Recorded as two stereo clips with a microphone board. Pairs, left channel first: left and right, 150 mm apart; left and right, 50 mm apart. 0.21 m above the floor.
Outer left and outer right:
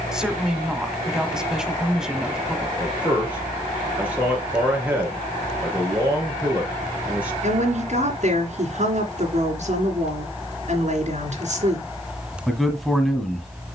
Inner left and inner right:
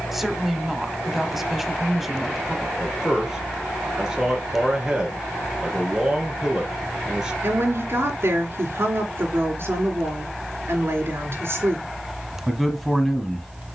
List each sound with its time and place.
0.1 s a woman speaking: 5° right (ahead or behind), 1.1 m
2.8 s a man speaking: 10° right (ahead or behind), 3 m
7.4 s a woman speaking: 50° right (ahead or behind), 2.5 m
12.5 s a man speaking: centre (ahead or behind), 1.5 m